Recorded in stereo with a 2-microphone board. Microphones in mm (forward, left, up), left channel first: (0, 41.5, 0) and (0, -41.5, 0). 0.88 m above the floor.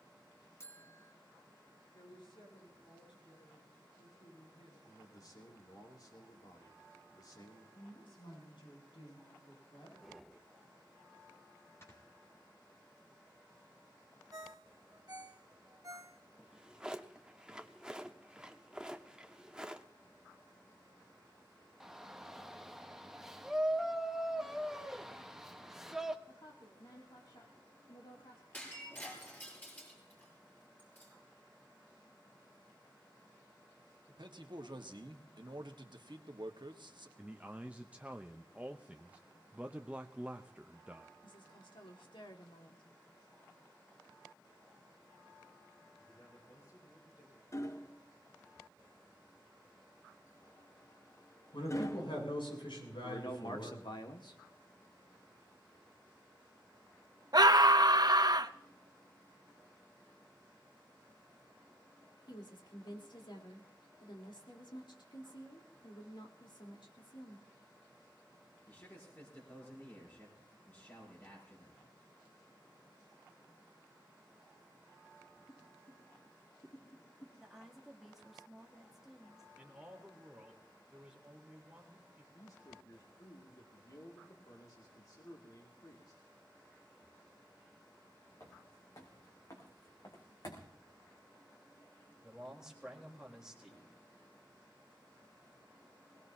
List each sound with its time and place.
0.6 s a buzzer: 35° left (ahead or behind), 1.5 m
1.9 s a woman speaking: 85° left, 6.5 m
4.9 s a man speaking: 55° left (ahead or behind), 3.5 m
7.8 s a woman speaking: 80° left, 7 m
10.0 s breathing: centre (ahead or behind), 0.8 m
11.8 s snoring: 35° left (ahead or behind), 4.5 m
14.3 s a ringtone: 45° right (ahead or behind), 1.3 m
16.4 s a drawer: 10° right (ahead or behind), 0.8 m
21.8 s a shout: 5° right (ahead or behind), 1.1 m
26.3 s a woman speaking: 65° left (ahead or behind), 2.5 m
28.5 s breaking glass: 20° left (ahead or behind), 6.5 m
34.1 s a man speaking: 65° right (ahead or behind), 1.4 m
37.2 s a man speaking: 15° right (ahead or behind), 0.7 m
41.2 s a woman speaking: 75° left (ahead or behind), 2.0 m
46.0 s a man speaking: 45° left (ahead or behind), 5.5 m
47.5 s hammering: 40° left (ahead or behind), 0.7 m
51.5 s a man speaking: 85° left, 8 m
53.0 s a man speaking: 65° left (ahead or behind), 1.9 m
57.3 s a scream: 50° right (ahead or behind), 0.8 m
62.3 s a woman speaking: 75° left (ahead or behind), 3.5 m
68.7 s a man speaking: 30° left (ahead or behind), 5.5 m
75.5 s boiling: 45° left (ahead or behind), 5 m
77.4 s a woman speaking: 5° right (ahead or behind), 1.6 m
79.6 s a man speaking: 10° right (ahead or behind), 3.5 m
82.3 s a man speaking: 45° left (ahead or behind), 2 m
88.4 s footsteps: 45° left (ahead or behind), 3.5 m; by 90.7 s 55° left (ahead or behind), 4.5 m
92.2 s a man speaking: 5° right (ahead or behind), 4 m